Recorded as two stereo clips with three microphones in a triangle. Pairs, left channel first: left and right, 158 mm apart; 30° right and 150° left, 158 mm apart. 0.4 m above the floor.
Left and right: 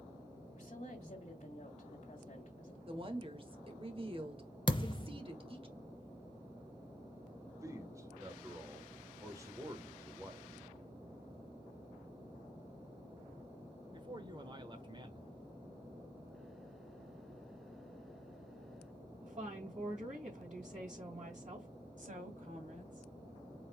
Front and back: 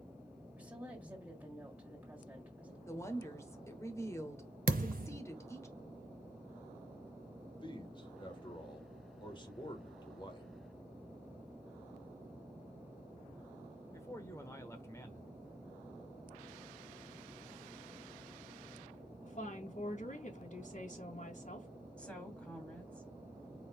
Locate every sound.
0.6 s a woman speaking: 75° left, 1.5 m
2.9 s a woman speaking: 90° right, 1.2 m
4.7 s a thud: 145° left, 0.8 m
7.6 s a man speaking: 40° right, 1.3 m
13.9 s a man speaking: 85° right, 1.0 m
19.2 s a woman speaking: 60° right, 1.8 m
22.0 s a woman speaking: 110° right, 2.5 m